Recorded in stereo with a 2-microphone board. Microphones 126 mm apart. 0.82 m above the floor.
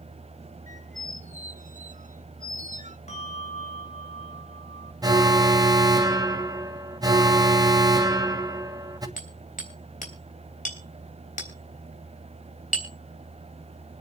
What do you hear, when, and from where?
0.7 s a squeak: 75° right (ahead or behind), 1.3 m
3.1 s a bell: 65° left (ahead or behind), 3 m
5.0 s an alarm: 30° right (ahead or behind), 2 m
9.2 s hammering: 85° left, 3.5 m